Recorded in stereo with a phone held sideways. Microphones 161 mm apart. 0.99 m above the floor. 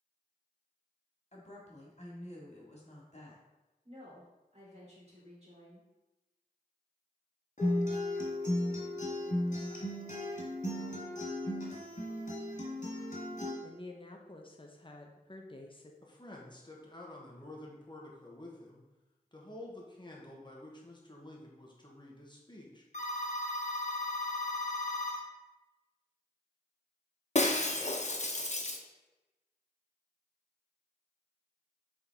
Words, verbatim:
Abruptly, I knew it was not that. Indianapolis has had her day sit. A friend stepped out on the northern portico with him to hold the candle by which Mister Lincoln was to read his speech.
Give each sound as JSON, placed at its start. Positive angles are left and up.
{"t": 1.3, "sound": "a woman speaking", "side_deg": 45, "distance_m": 1.7}
{"t": 3.9, "sound": "a woman speaking", "side_deg": -45, "distance_m": 2.5}
{"t": 7.6, "sound": "a guitar", "side_deg": 50, "distance_m": 1.8}
{"t": 13.6, "sound": "a woman speaking", "side_deg": 30, "distance_m": 0.7}
{"t": 16.0, "sound": "a man speaking", "side_deg": 30, "distance_m": 1.1}
{"t": 22.9, "sound": "a phone ringing", "side_deg": 50, "distance_m": 0.9}
{"t": 27.4, "sound": "breaking glass", "side_deg": 45, "distance_m": 0.7}